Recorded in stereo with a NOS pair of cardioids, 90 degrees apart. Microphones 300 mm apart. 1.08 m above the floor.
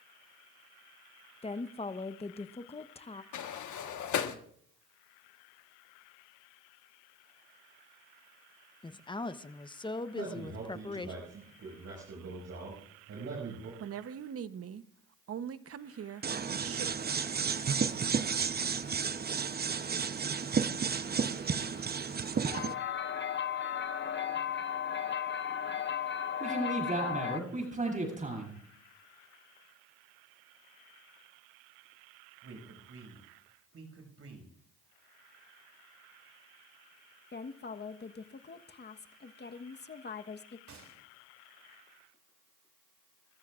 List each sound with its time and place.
1.4 s a woman speaking: 20° left, 1.0 m
3.3 s a sliding door: 65° left, 1.4 m
8.8 s a woman speaking: 15° left, 0.9 m
10.2 s a man speaking: 55° right, 6.5 m
13.8 s a woman speaking: 45° right, 0.9 m
16.2 s scissors: 30° right, 0.8 m
22.5 s a bell: 35° left, 1.0 m
26.4 s a man speaking: 25° right, 8.5 m
32.4 s a man speaking: 50° right, 6 m
37.3 s a woman speaking: 35° left, 1.2 m
40.7 s a gunshot: 65° right, 3 m